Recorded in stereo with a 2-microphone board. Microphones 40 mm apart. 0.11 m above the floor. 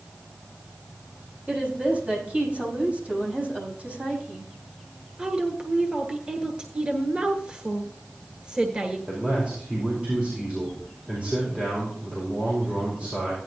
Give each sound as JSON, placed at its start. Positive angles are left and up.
{"t": 1.5, "sound": "a woman speaking", "side_deg": -35, "distance_m": 6.5}
{"t": 5.2, "sound": "a woman speaking", "side_deg": -25, "distance_m": 1.5}
{"t": 9.1, "sound": "a man speaking", "side_deg": -25, "distance_m": 5.0}